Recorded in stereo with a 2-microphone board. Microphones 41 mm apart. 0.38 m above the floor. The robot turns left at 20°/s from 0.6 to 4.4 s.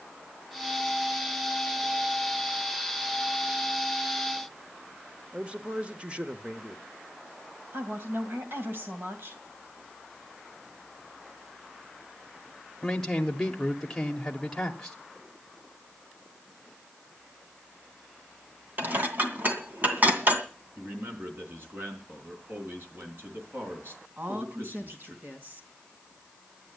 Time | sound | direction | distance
5.3 | a man speaking | 25° right (ahead or behind) | 0.9 m
7.7 | a woman speaking | 60° right (ahead or behind) | 2.5 m
12.8 | a man speaking | 10° left (ahead or behind) | 1.4 m
18.8 | dishes clattering | 50° right (ahead or behind) | 2.5 m
20.8 | a man speaking | 60° right (ahead or behind) | 4 m
24.2 | a woman speaking | 50° right (ahead or behind) | 3 m